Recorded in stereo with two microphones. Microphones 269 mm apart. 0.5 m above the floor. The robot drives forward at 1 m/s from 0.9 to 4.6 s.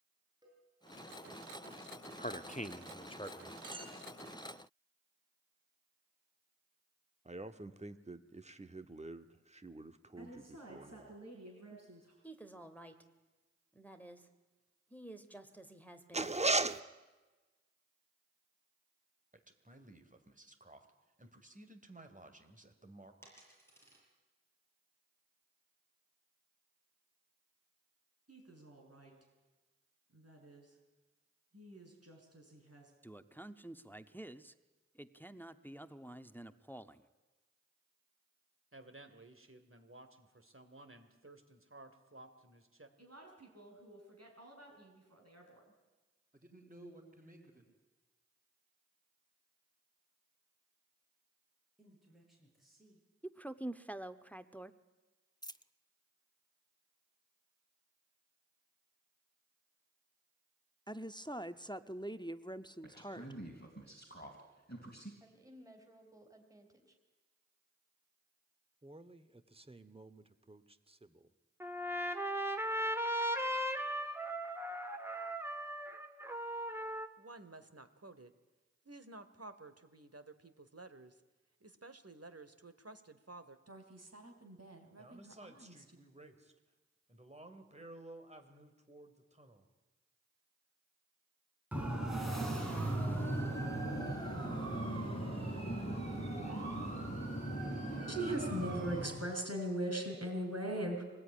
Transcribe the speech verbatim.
Harder king on the chart. I often think that if she had lived, she would have told you before. And sat the Lady of Remsen's. Heath is all right. That is, he is just as he has been. I took my leave of Missus Croft and proceeded to my lodgings at the Mark. Heath is all right. That is, he is just as he has been. To a conscience like his, it cannot be otherwise than appalling. Evidently, she had been watching for someone, and Thurston's heart flopped in his chest. A lot of people who will forget all about you before they are born. I didn't know what to make of it. In the direction of the sea. You croaking fellow, cried Thorpe. At his side sat the Lady of Remsen's heart. I took my leave of Missus Croft and proceeded. An immeasurable advantage. Worley at the same moment approached Sybil. One must not quote it. It is not proper to read other people's letters, especially letters to a trusted father. Dorothy sat up in bed, rubbing her eyes. Down a side street we raced, and along a parallel avenue toward the tunnel. She has never expressed any wish in any way, and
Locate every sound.
0.4 s a cowbell: 15° right (ahead or behind), 8 m
2.2 s a man speaking: 30° left (ahead or behind), 0.8 m; by 3.5 s 15° left (ahead or behind), 1.4 m
3.6 s a clink: 20° right (ahead or behind), 3 m
7.2 s a man speaking: 25° right (ahead or behind), 1.1 m
10.2 s a woman speaking: 80° right, 6 m
12.2 s a woman speaking: 5° left (ahead or behind), 2 m
16.1 s a zipper: 25° right (ahead or behind), 0.8 m
19.3 s a man speaking: 30° right (ahead or behind), 2.5 m
23.2 s a dropped coin: 10° left (ahead or behind), 6.5 m
28.3 s a woman speaking: 65° right (ahead or behind), 6.5 m
33.0 s a man speaking: 5° left (ahead or behind), 0.8 m
38.7 s a man speaking: 50° right (ahead or behind), 2.5 m
43.0 s a woman speaking: 65° right (ahead or behind), 6.5 m
46.3 s a man speaking: 30° right (ahead or behind), 4.5 m
51.8 s a man speaking: centre (ahead or behind), 9 m
53.2 s a woman speaking: 5° left (ahead or behind), 0.9 m
55.4 s a dropped coin: 15° left (ahead or behind), 0.6 m
60.9 s a woman speaking: 15° left (ahead or behind), 0.7 m
62.8 s a man speaking: 35° left (ahead or behind), 3.5 m
65.2 s a woman speaking: 10° right (ahead or behind), 3.5 m
68.8 s a man speaking: 20° right (ahead or behind), 1.2 m
71.6 s a trumpet: 10° right (ahead or behind), 1.5 m
77.2 s a woman speaking: 65° right (ahead or behind), 1.6 m
83.7 s a woman speaking: 70° right (ahead or behind), 3.5 m
85.0 s a man speaking: 25° right (ahead or behind), 2.5 m
91.7 s a siren: 5° right (ahead or behind), 4.5 m; by 99.1 s 30° left (ahead or behind), 10.5 m
98.1 s a woman speaking: 65° right (ahead or behind), 5.5 m